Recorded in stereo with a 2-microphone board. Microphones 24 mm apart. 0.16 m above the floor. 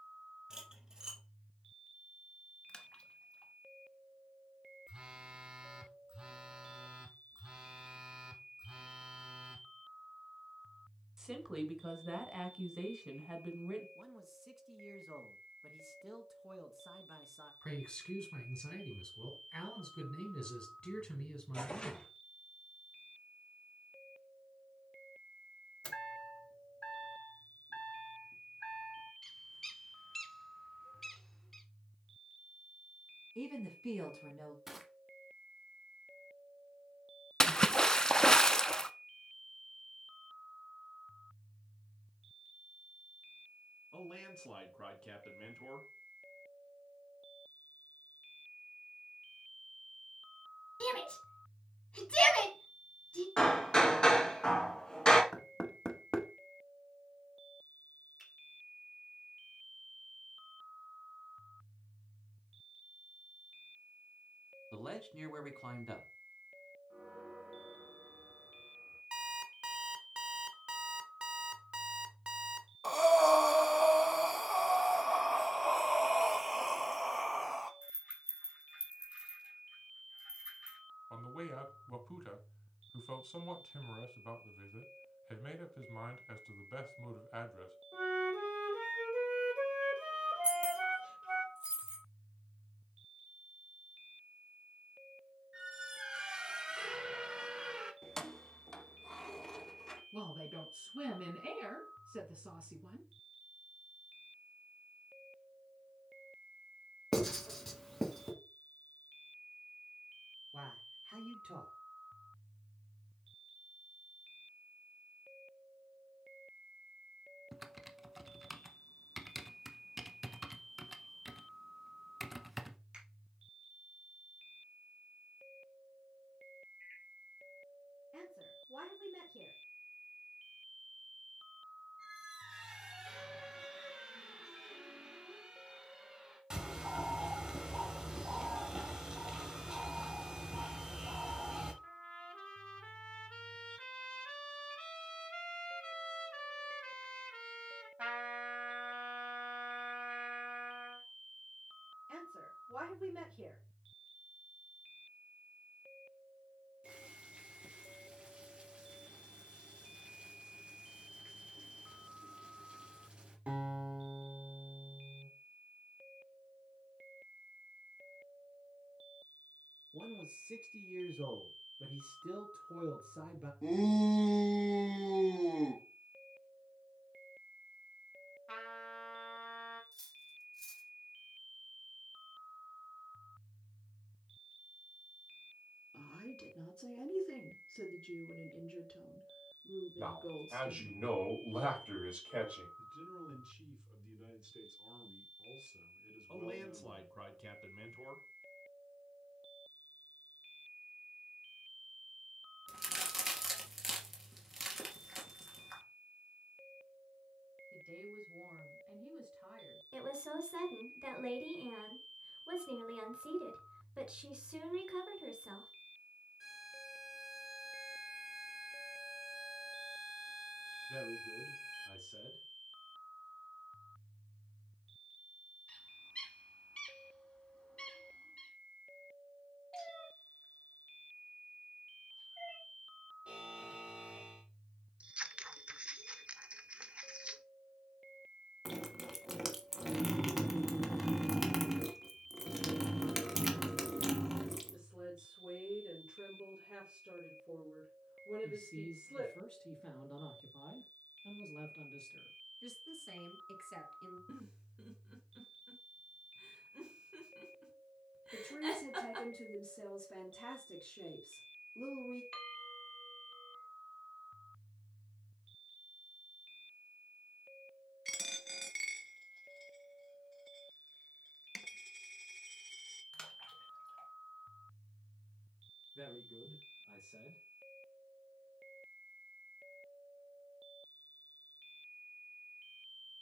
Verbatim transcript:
Simply because that accusation had been written. One was sixty years old, but he still toiled side by side. Pray excuse my anxiety, Miss Gwilt. Alan's good name is as dear to me as my own. Even the fields were no... A landslide, cried Captain Mentor. Damn it! Damn it! The ledge near where we climbed up. On the way up, Wapoota, who felt somewhat timorous about the visit, had made up his mind as to the best mode of address. Well, they don't swim in air, said the saucy one. Why, how you talk? Answer, why have we met here? Answer, why have we met here? One was sixty years old, but he still toiled side by... Ooh. I did not say anything, said the Jew in an injured tone. Reuben now, Goldstein. As you know, laughter is catching. The General-in-Chief of the United States Army also. It is a well landslide, known. Cried Captain Mentor. The day was warm, and he was tired. It was so sudden that Lady Anne was nearly unseated, but she soon recovered herself. Very good, I said. Swayed and trembled, half started forward. One of his feet slipped. The first he found unoccupied and was left undisturbed. Just the same, except in... The trees had taken to themselves fantastic shapes. Little re... Very good, I said.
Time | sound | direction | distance
0.5 | cutlery clinking | 30° right (ahead or behind) | 2.5 m
2.7 | a splash | 50° left (ahead or behind) | 1.1 m
4.9 | a phone buzzing | 40° right (ahead or behind) | 1.1 m
11.2 | a woman speaking | 25° right (ahead or behind) | 1.6 m
13.9 | a man speaking | 10° right (ahead or behind) | 1.4 m
17.6 | a man speaking | 45° left (ahead or behind) | 2.5 m
21.5 | tearing paper | 50° left (ahead or behind) | 1.5 m
25.8 | a chime | 45° left (ahead or behind) | 1.2 m
29.2 | a bird | 15° left (ahead or behind) | 0.8 m
33.4 | a woman speaking | 5° right (ahead or behind) | 1.4 m
34.7 | crushing | 10° right (ahead or behind) | 1.4 m
37.4 | a splash | 25° left (ahead or behind) | 0.5 m
43.9 | a man speaking | 40° left (ahead or behind) | 1.8 m
50.8 | a shout | 50° left (ahead or behind) | 2.5 m
53.4 | hammering | 35° left (ahead or behind) | 1.9 m
55.3 | knocking | 35° left (ahead or behind) | 0.8 m
58.2 | a finger snap | 5° left (ahead or behind) | 2.5 m
64.7 | a man speaking | 25° left (ahead or behind) | 1.3 m
66.9 | a bell | 35° right (ahead or behind) | 1.9 m
69.1 | an alarm clock | 50° right (ahead or behind) | 1.1 m
72.8 | breathing | 5° right (ahead or behind) | 0.9 m
77.8 | a rattle | 50° right (ahead or behind) | 5 m
81.1 | a man speaking | 10° left (ahead or behind) | 1.4 m
87.9 | a flute | 60° right (ahead or behind) | 4.5 m
90.4 | keys jangling | 45° right (ahead or behind) | 3 m
95.5 | a squeak | 40° right (ahead or behind) | 0.9 m
98.0 | keys jangling | 20° left (ahead or behind) | 0.7 m
100.1 | a woman speaking | 70° right (ahead or behind) | 4 m
107.1 | writing | 15° left (ahead or behind) | 1.7 m
110.5 | a man speaking | 55° right (ahead or behind) | 2.5 m
117.5 | typing on a keyboard | 5° right (ahead or behind) | 0.7 m
122.9 | a finger snap | 40° right (ahead or behind) | 3.5 m
126.8 | a microwave | 40° right (ahead or behind) | 3.5 m
128.1 | a woman speaking | 40° right (ahead or behind) | 2.5 m
132.0 | a squeak | 25° right (ahead or behind) | 2 m
136.5 | a bird | 35° right (ahead or behind) | 1.8 m
141.8 | a trumpet | 45° left (ahead or behind) | 1.3 m
148.0 | a trumpet | 75° right (ahead or behind) | 3.5 m
152.1 | a woman speaking | 55° right (ahead or behind) | 4 m
156.8 | boiling | 50° right (ahead or behind) | 3.5 m
163.5 | a guitar | 65° right (ahead or behind) | 3 m
169.9 | a man speaking | 70° right (ahead or behind) | 3.5 m
173.6 | a shout | 30° left (ahead or behind) | 1.6 m
178.5 | a trumpet | 35° left (ahead or behind) | 1.6 m
179.9 | cutlery clinking | 20° left (ahead or behind) | 1.8 m
185.9 | a woman speaking | 50° left (ahead or behind) | 2.5 m
190.0 | a man speaking | 65° right (ahead or behind) | 4 m
192.8 | a man speaking | 40° right (ahead or behind) | 2 m
196.3 | a man speaking | centre (ahead or behind) | 1.1 m
202.7 | a crack | 5° right (ahead or behind) | 2 m
207.7 | a woman speaking | 55° right (ahead or behind) | 3 m
209.9 | a woman speaking | 50° right (ahead or behind) | 2 m
216.4 | a violin | 10° right (ahead or behind) | 0.5 m
220.9 | a man speaking | 35° right (ahead or behind) | 2 m
225.7 | a bird | 55° left (ahead or behind) | 1.9 m
229.7 | a cat meowing | 35° left (ahead or behind) | 2 m
233.2 | a buzzer | 55° right (ahead or behind) | 4.5 m
235.0 | scissors | 65° right (ahead or behind) | 0.5 m
238.7 | dripping | 15° right (ahead or behind) | 1.2 m
244.7 | a woman speaking | 35° right (ahead or behind) | 3.5 m
248.4 | a man speaking | 45° left (ahead or behind) | 2.5 m
252.6 | a woman speaking | 5° left (ahead or behind) | 1.8 m
254.3 | a giggle | 45° right (ahead or behind) | 2.5 m
258.3 | a woman speaking | 55° left (ahead or behind) | 2.5 m
262.3 | a bell | 40° left (ahead or behind) | 1.4 m
268.1 | a dropped coin | 10° left (ahead or behind) | 0.9 m
273.1 | a splash | 35° left (ahead or behind) | 1.7 m
275.9 | a man speaking | 25° right (ahead or behind) | 2.5 m